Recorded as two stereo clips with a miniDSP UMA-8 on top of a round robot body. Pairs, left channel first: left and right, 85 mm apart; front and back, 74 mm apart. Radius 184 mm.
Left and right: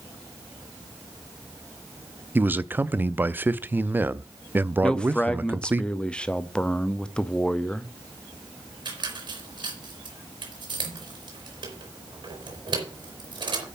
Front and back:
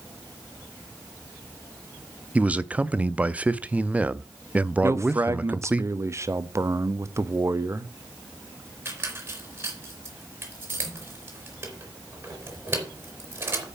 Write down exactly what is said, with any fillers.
He was accompanied by fifteen men and brought no with him a complete... No fragments merely shall burn with the warrior.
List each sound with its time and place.
2.4 s a man speaking: 130° right, 0.8 m
4.8 s a man speaking: 165° left, 1.2 m
8.8 s a squeak: 120° right, 4.5 m